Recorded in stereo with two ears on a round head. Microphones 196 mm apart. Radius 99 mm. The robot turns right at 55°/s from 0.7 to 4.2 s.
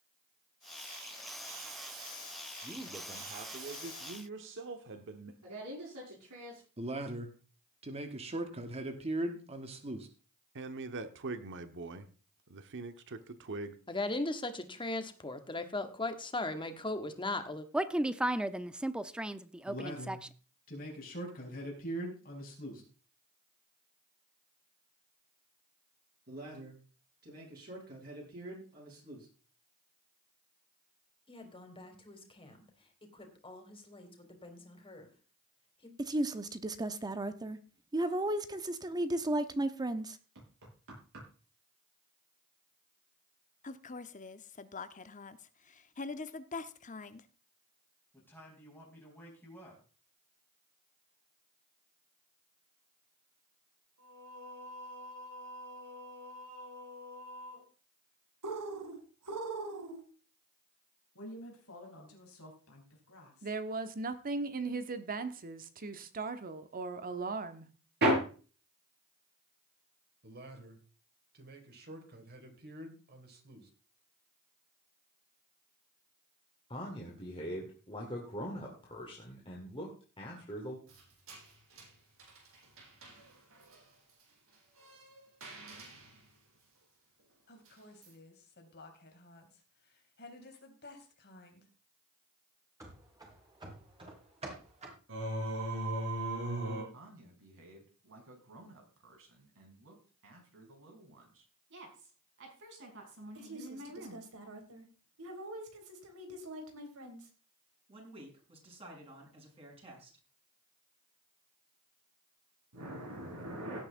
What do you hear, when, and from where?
2.6 s a man speaking: straight behind, 1.3 m; by 5.3 s 90° right, 1.3 m
5.4 s a woman speaking: 85° right, 9 m
6.8 s a man speaking: 30° right (ahead or behind), 1.4 m
10.6 s a man speaking: 55° right (ahead or behind), 1.1 m
13.9 s a woman speaking: 20° left (ahead or behind), 1.4 m
17.7 s a woman speaking: 5° right (ahead or behind), 0.7 m
19.7 s a man speaking: 40° left (ahead or behind), 5 m
26.3 s a man speaking: 45° right (ahead or behind), 9.5 m
31.3 s a woman speaking: 25° left (ahead or behind), 3.5 m
36.0 s a woman speaking: 20° right (ahead or behind), 0.9 m
40.4 s knocking: 65° right (ahead or behind), 7.5 m
43.6 s a woman speaking: 35° left (ahead or behind), 0.8 m
48.1 s a man speaking: 10° left (ahead or behind), 5 m
54.0 s singing: 85° right, 7.5 m
58.4 s a bird: 85° right, 2.5 m
61.1 s a woman speaking: 65° left (ahead or behind), 4 m
63.4 s a woman speaking: 40° right (ahead or behind), 1.2 m
68.0 s hammering: 50° right (ahead or behind), 6 m
70.2 s a man speaking: 50° right (ahead or behind), 3.5 m
76.7 s a man speaking: 25° left (ahead or behind), 2.5 m
80.9 s a squeak: 70° right (ahead or behind), 4.5 m
87.5 s a woman speaking: 45° left (ahead or behind), 3.5 m
92.8 s running footsteps: 15° right (ahead or behind), 4 m; by 95.0 s 35° right (ahead or behind), 4.5 m
95.1 s singing: 55° right (ahead or behind), 4.5 m
96.9 s a man speaking: 65° right (ahead or behind), 5 m
101.7 s a woman speaking: 55° right (ahead or behind), 5 m
103.3 s a woman speaking: 70° right (ahead or behind), 3.5 m
107.9 s a man speaking: 30° right (ahead or behind), 5.5 m
112.7 s breathing: 80° right, 6.5 m